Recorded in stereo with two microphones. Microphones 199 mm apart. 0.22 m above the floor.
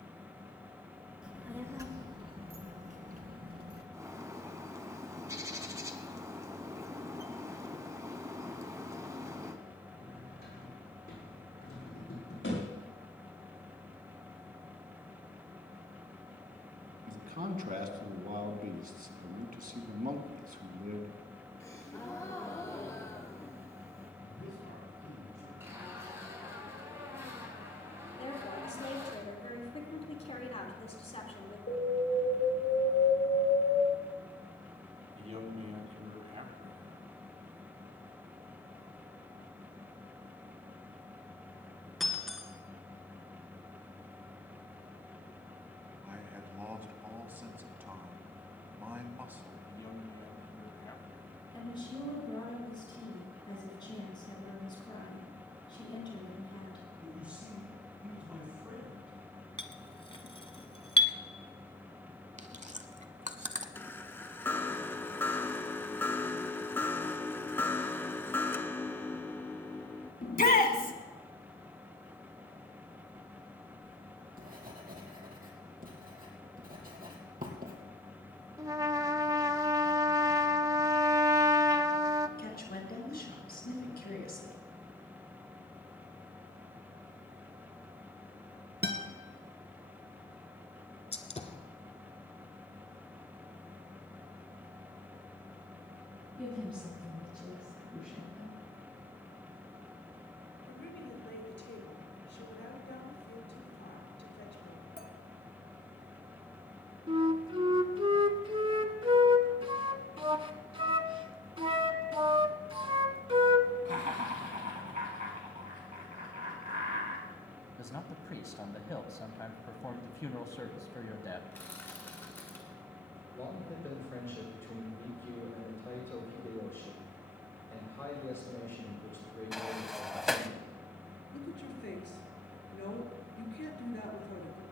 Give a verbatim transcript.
Contrast to the wild beasts, I went to see the monkeys who lived. Therefore, the slave trader very frequently carried out this deception with a young man came to Africa. I had lost all sense of time. My muscle, young man came to Africa. And when Sheila brought up his tea, as if chance had known his crime, she entered and had. You see, he was my friend. Give him something ridiculous, Luciano. Ruby had laid the table. She went out down the field to the farm to fetch me. Does not the priest on the hill sometimes perform the funeral service for your dead? Long had been friendship between Rikyū and the Taito Hideyoshi, and high the estimation which the great ladies had. Look at your face. No, you can't do that with her.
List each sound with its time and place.
1.2 s a child speaking: 5° right (ahead or behind), 2 m; by 3.8 s 60° right (ahead or behind), 2.0 m
3.9 s a bird: 15° right (ahead or behind), 1.0 m
10.0 s cutlery clinking: 55° left (ahead or behind), 6.5 m
12.4 s a thud: 70° left (ahead or behind), 8 m
17.1 s a man speaking: 45° right (ahead or behind), 1.8 m
21.6 s a gasp: 15° left (ahead or behind), 1.4 m
24.2 s a man speaking: 55° left (ahead or behind), 7.5 m
25.6 s a zipper: 15° right (ahead or behind), 7 m
28.1 s a woman speaking: 30° left (ahead or behind), 3 m
31.7 s an alarm: 70° left (ahead or behind), 8.5 m
35.1 s a man speaking: 35° right (ahead or behind), 2 m
42.0 s breaking glass: centre (ahead or behind), 1.9 m
46.0 s a man speaking: 10° right (ahead or behind), 1.5 m
49.7 s a man speaking: 15° left (ahead or behind), 1.5 m
51.5 s a woman speaking: 25° left (ahead or behind), 3.5 m
57.0 s a man speaking: 5° right (ahead or behind), 7 m
59.6 s a clink: 25° left (ahead or behind), 0.9 m
62.4 s chewing: 35° right (ahead or behind), 0.7 m
63.8 s a chime: 10° left (ahead or behind), 0.6 m
70.2 s a shout: 45° left (ahead or behind), 1.8 m
73.8 s writing: 45° right (ahead or behind), 3 m
78.6 s a trumpet: 15° right (ahead or behind), 0.6 m
82.4 s a woman speaking: 50° left (ahead or behind), 3.5 m
88.8 s a guitar: 55° right (ahead or behind), 1.7 m
91.1 s a gunshot: 30° left (ahead or behind), 1.0 m
96.4 s a woman speaking: 5° left (ahead or behind), 6.5 m
100.7 s a woman speaking: 65° left (ahead or behind), 4 m
105.0 s a clink: 50° right (ahead or behind), 1.4 m
107.1 s a flute: 25° right (ahead or behind), 0.8 m
113.8 s laughter: 45° right (ahead or behind), 1.8 m
117.8 s a man speaking: 15° left (ahead or behind), 1.0 m
121.5 s crushing: 10° left (ahead or behind), 2.5 m
123.3 s a man speaking: 10° left (ahead or behind), 6 m
129.5 s a sliding door: centre (ahead or behind), 0.7 m
131.3 s a woman speaking: 60° left (ahead or behind), 3.5 m